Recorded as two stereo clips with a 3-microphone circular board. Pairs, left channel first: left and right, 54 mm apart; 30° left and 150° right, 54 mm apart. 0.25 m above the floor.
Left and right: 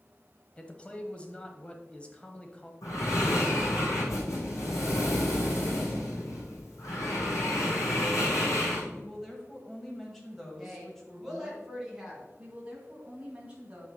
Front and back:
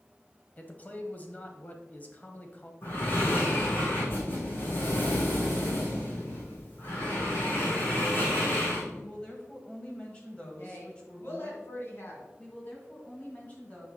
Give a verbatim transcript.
Yet the plague was not what is commonly called... We will therefore only mention those okay. which were... We'll let Ferdy have it. We will therefore only mention those...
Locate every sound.
0.6 s a man speaking: 45° left, 1.0 m
2.8 s breathing: 80° left, 3 m
8.9 s a woman speaking: 20° left, 1.5 m
10.6 s a woman speaking: 5° right, 3 m
12.4 s a woman speaking: 30° right, 2 m